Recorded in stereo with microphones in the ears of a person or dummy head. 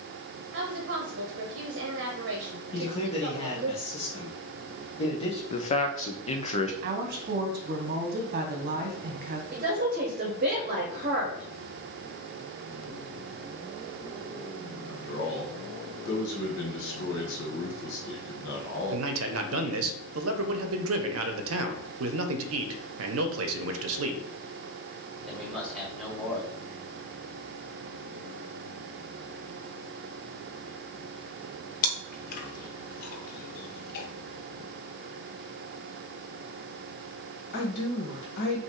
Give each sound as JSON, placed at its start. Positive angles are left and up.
{"t": 0.5, "sound": "a woman speaking", "side_deg": -65, "distance_m": 0.9}
{"t": 2.7, "sound": "a man speaking", "side_deg": 30, "distance_m": 1.1}
{"t": 5.5, "sound": "a man speaking", "side_deg": 35, "distance_m": 0.6}
{"t": 6.8, "sound": "a woman speaking", "side_deg": -55, "distance_m": 1.0}
{"t": 9.5, "sound": "a woman speaking", "side_deg": -45, "distance_m": 0.9}
{"t": 14.9, "sound": "a man speaking", "side_deg": 70, "distance_m": 1.5}
{"t": 18.9, "sound": "a man speaking", "side_deg": -80, "distance_m": 0.8}
{"t": 25.3, "sound": "a man speaking", "side_deg": -5, "distance_m": 1.9}
{"t": 31.8, "sound": "chewing", "side_deg": 55, "distance_m": 0.9}
{"t": 37.5, "sound": "a woman speaking", "side_deg": 60, "distance_m": 1.6}